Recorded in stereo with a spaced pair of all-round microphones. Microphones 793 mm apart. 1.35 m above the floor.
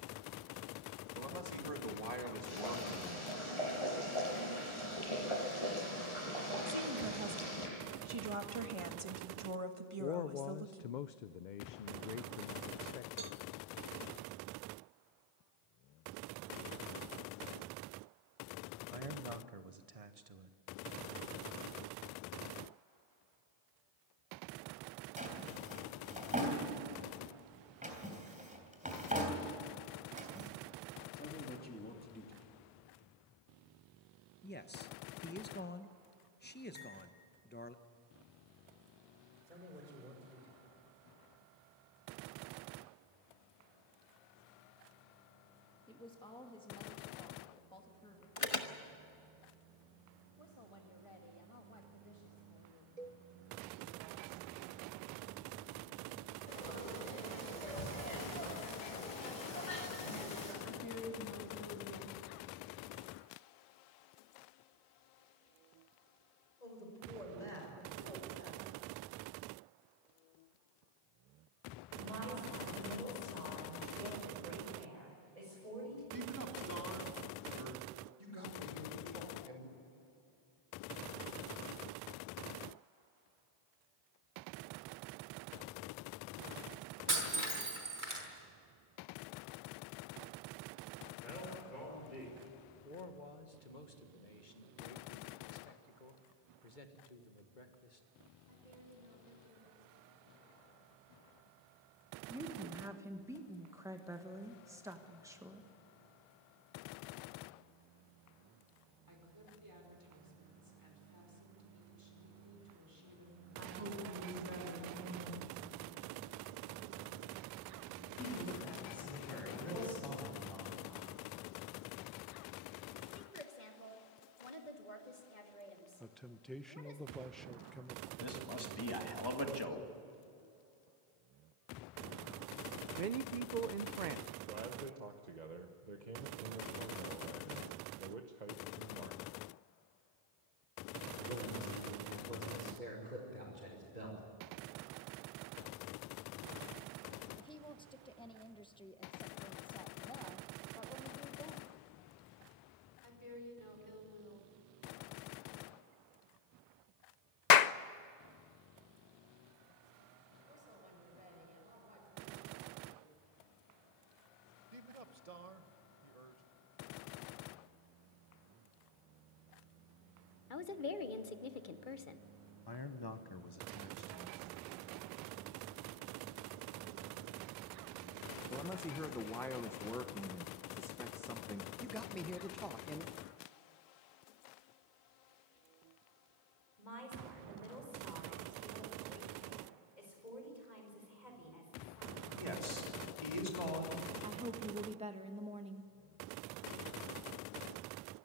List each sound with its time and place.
1.1 s a man speaking: 50° right (ahead or behind), 2.0 m
2.5 s boiling: 35° left (ahead or behind), 7 m
6.7 s a woman speaking: 40° right (ahead or behind), 1.5 m
10.0 s a man speaking: 70° left (ahead or behind), 0.6 m
13.2 s a cowbell: 40° right (ahead or behind), 0.5 m
18.9 s a man speaking: 50° right (ahead or behind), 0.9 m
25.2 s a drawer: 10° right (ahead or behind), 3 m
31.1 s a man speaking: 10° left (ahead or behind), 3 m
34.4 s a man speaking: 15° left (ahead or behind), 0.9 m
36.8 s cutlery clinking: 20° right (ahead or behind), 5 m
39.5 s a man speaking: 85° right, 5.5 m
45.9 s a woman speaking: 5° left (ahead or behind), 2.5 m
48.4 s an alarm: 40° left (ahead or behind), 1.4 m
50.4 s a woman speaking: 40° left (ahead or behind), 1.7 m
53.0 s a cowbell: 65° right (ahead or behind), 2 m
56.5 s frying: 55° left (ahead or behind), 6 m
60.6 s a woman speaking: 25° left (ahead or behind), 2.5 m
66.6 s a man speaking: 60° left (ahead or behind), 5.5 m
72.0 s a woman speaking: 50° right (ahead or behind), 6 m
76.1 s a man speaking: 25° right (ahead or behind), 3 m
78.2 s a man speaking: 45° right (ahead or behind), 6 m
87.1 s breaking glass: 80° right, 4.5 m
91.2 s a man speaking: 90° left, 5 m
92.8 s a man speaking: 75° left (ahead or behind), 2 m
98.5 s a woman speaking: 55° right (ahead or behind), 3.5 m
102.3 s a woman speaking: 5° right (ahead or behind), 1.5 m
109.1 s a woman speaking: 25° right (ahead or behind), 5 m
113.6 s a woman speaking: 15° right (ahead or behind), 6.5 m
118.2 s a man speaking: centre (ahead or behind), 8.5 m
123.2 s a woman speaking: 65° left (ahead or behind), 2.5 m
126.0 s a man speaking: centre (ahead or behind), 0.9 m
128.2 s a man speaking: 30° left (ahead or behind), 2.0 m
133.0 s a man speaking: 75° right (ahead or behind), 0.6 m
134.5 s a man speaking: 60° right (ahead or behind), 1.2 m
141.2 s a man speaking: 70° right (ahead or behind), 5 m
147.4 s a woman speaking: 5° left (ahead or behind), 1.1 m
153.0 s a woman speaking: 40° left (ahead or behind), 4 m
157.5 s a clap: 60° left (ahead or behind), 0.7 m
160.5 s a woman speaking: 10° right (ahead or behind), 6 m
164.7 s a man speaking: 50° right (ahead or behind), 1.1 m
170.5 s a woman speaking: 85° left, 1.2 m
172.7 s a man speaking: 30° left (ahead or behind), 0.9 m
178.5 s a man speaking: 5° left (ahead or behind), 0.8 m
181.8 s a man speaking: centre (ahead or behind), 1.0 m
186.8 s a woman speaking: 60° left (ahead or behind), 5 m
192.3 s a man speaking: 55° left (ahead or behind), 3.5 m
194.2 s a woman speaking: 10° right (ahead or behind), 1.7 m